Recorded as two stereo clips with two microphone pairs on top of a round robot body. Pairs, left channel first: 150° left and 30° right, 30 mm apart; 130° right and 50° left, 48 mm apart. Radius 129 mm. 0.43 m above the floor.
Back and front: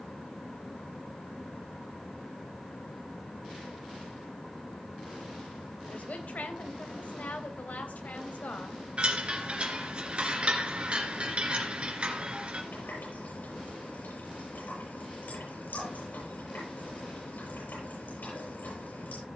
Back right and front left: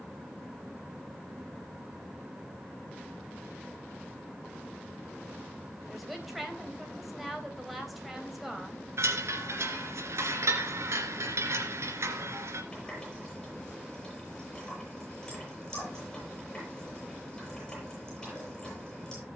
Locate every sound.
5.9 s a woman speaking: 135° left, 3 m
9.0 s a chime: 25° left, 2 m
12.7 s a running tap: 150° left, 9.5 m